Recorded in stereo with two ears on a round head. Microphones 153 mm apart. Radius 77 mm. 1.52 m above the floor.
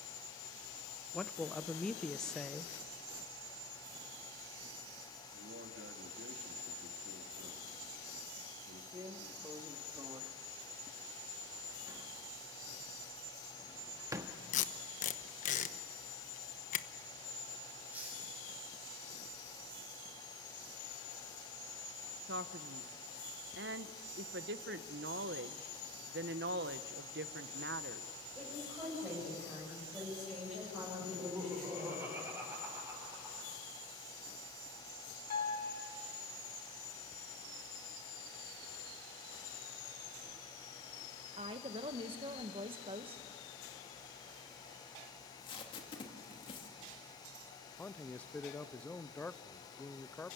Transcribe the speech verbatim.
What will Epimetheus say? Socrates, and if a different knowledge, then a knowledge of different matters. It will contain the time when the stranger found the illusion. I, the little newsgirl in boy's clothes. Ponting has fitted up his own darkroom, doing the carpet.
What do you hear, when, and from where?
1.1 s a woman speaking: 5° left (ahead or behind), 0.6 m
5.3 s a man speaking: 75° right (ahead or behind), 2 m
8.9 s a drawer: 20° right (ahead or behind), 1.2 m
14.5 s tape being pulled: 50° left (ahead or behind), 1.1 m
17.9 s a hiss: 10° right (ahead or behind), 7.5 m
22.3 s a man speaking: 70° right (ahead or behind), 0.9 m
28.4 s a woman speaking: 5° right (ahead or behind), 8 m
31.0 s laughter: 15° right (ahead or behind), 4 m
35.3 s a piano: 60° left (ahead or behind), 9.5 m
41.3 s a woman speaking: 30° right (ahead or behind), 1.3 m
45.2 s tape being pulled: 30° left (ahead or behind), 2.5 m
47.8 s a man speaking: 10° left (ahead or behind), 0.7 m